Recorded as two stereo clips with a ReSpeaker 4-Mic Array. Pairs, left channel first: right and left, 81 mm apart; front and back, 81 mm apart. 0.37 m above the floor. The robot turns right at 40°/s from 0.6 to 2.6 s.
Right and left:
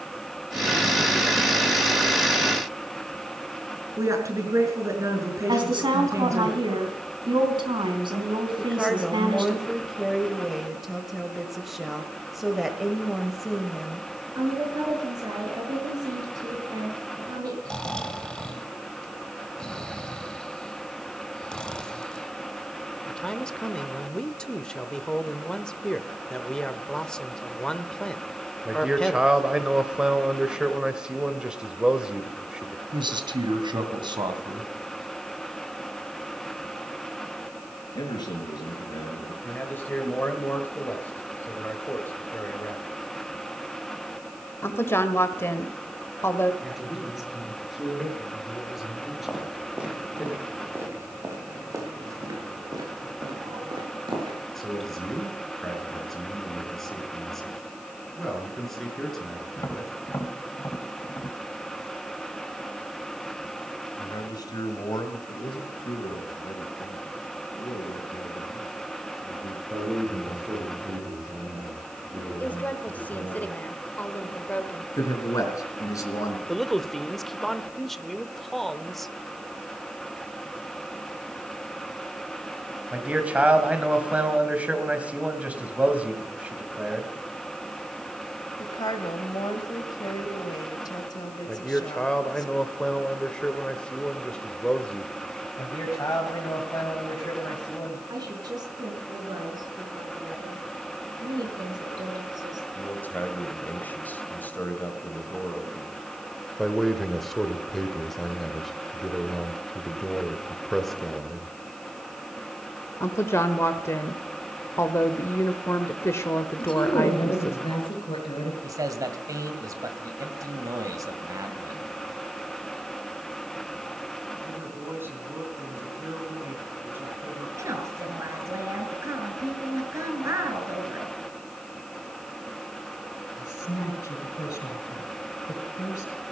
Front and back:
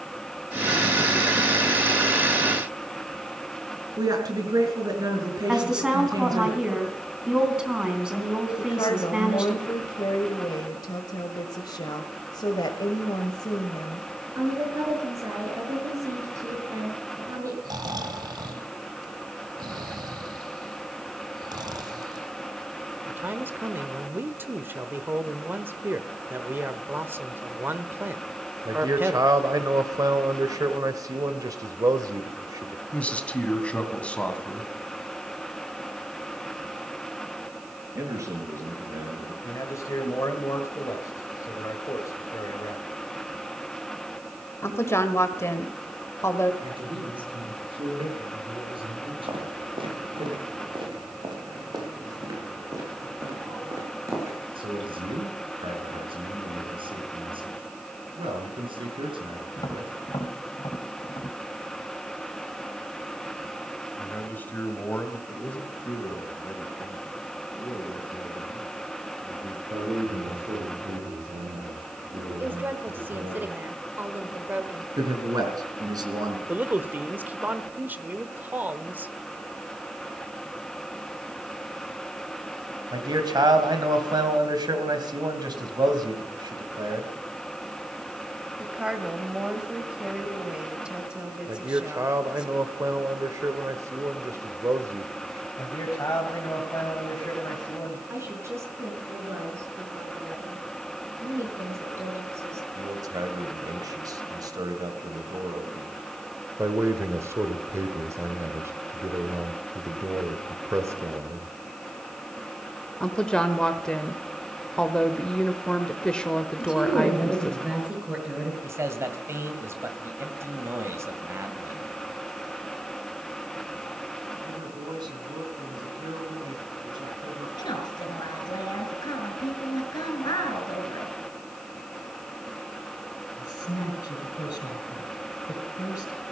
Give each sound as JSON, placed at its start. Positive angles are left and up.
{"t": 4.0, "sound": "a woman speaking", "azimuth_deg": 140, "distance_m": 4.5}
{"t": 5.5, "sound": "a woman speaking", "azimuth_deg": 100, "distance_m": 3.5}
{"t": 8.6, "sound": "a woman speaking", "azimuth_deg": 0, "distance_m": 1.5}
{"t": 14.3, "sound": "a woman speaking", "azimuth_deg": 130, "distance_m": 5.5}
{"t": 17.6, "sound": "snoring", "azimuth_deg": -170, "distance_m": 1.5}
{"t": 23.1, "sound": "a man speaking", "azimuth_deg": -160, "distance_m": 0.9}
{"t": 28.6, "sound": "a man speaking", "azimuth_deg": 165, "distance_m": 1.2}
{"t": 32.9, "sound": "a man speaking", "azimuth_deg": 75, "distance_m": 2.5}
{"t": 38.0, "sound": "a man speaking", "azimuth_deg": -125, "distance_m": 5.5}
{"t": 39.4, "sound": "a man speaking", "azimuth_deg": -30, "distance_m": 1.9}
{"t": 44.6, "sound": "a woman speaking", "azimuth_deg": -40, "distance_m": 1.6}
{"t": 46.6, "sound": "a man speaking", "azimuth_deg": 175, "distance_m": 7.0}
{"t": 49.3, "sound": "footsteps", "azimuth_deg": 180, "distance_m": 4.0}
{"t": 54.5, "sound": "a man speaking", "azimuth_deg": -175, "distance_m": 6.0}
{"t": 59.6, "sound": "tapping", "azimuth_deg": -35, "distance_m": 1.8}
{"t": 64.0, "sound": "a man speaking", "azimuth_deg": -65, "distance_m": 1.9}
{"t": 65.3, "sound": "a man speaking", "azimuth_deg": -70, "distance_m": 4.5}
{"t": 69.7, "sound": "a man speaking", "azimuth_deg": 150, "distance_m": 8.5}
{"t": 72.4, "sound": "a woman speaking", "azimuth_deg": -140, "distance_m": 1.4}
{"t": 75.0, "sound": "a man speaking", "azimuth_deg": -140, "distance_m": 3.5}
{"t": 76.5, "sound": "a man speaking", "azimuth_deg": -175, "distance_m": 0.9}
{"t": 82.9, "sound": "a man speaking", "azimuth_deg": 160, "distance_m": 2.5}
{"t": 88.6, "sound": "a woman speaking", "azimuth_deg": -105, "distance_m": 2.0}
{"t": 91.5, "sound": "a man speaking", "azimuth_deg": -165, "distance_m": 1.0}
{"t": 95.6, "sound": "a man speaking", "azimuth_deg": -45, "distance_m": 3.0}
{"t": 98.1, "sound": "a woman speaking", "azimuth_deg": 125, "distance_m": 4.5}
{"t": 102.8, "sound": "a man speaking", "azimuth_deg": -155, "distance_m": 2.0}
{"t": 106.6, "sound": "a man speaking", "azimuth_deg": -175, "distance_m": 1.5}
{"t": 113.0, "sound": "a woman speaking", "azimuth_deg": -70, "distance_m": 0.9}
{"t": 116.6, "sound": "a woman speaking", "azimuth_deg": -100, "distance_m": 5.0}
{"t": 118.6, "sound": "a man speaking", "azimuth_deg": 125, "distance_m": 2.0}
{"t": 124.4, "sound": "a man speaking", "azimuth_deg": 150, "distance_m": 4.5}
{"t": 127.6, "sound": "a woman speaking", "azimuth_deg": 35, "distance_m": 4.5}
{"t": 133.4, "sound": "a woman speaking", "azimuth_deg": -50, "distance_m": 5.5}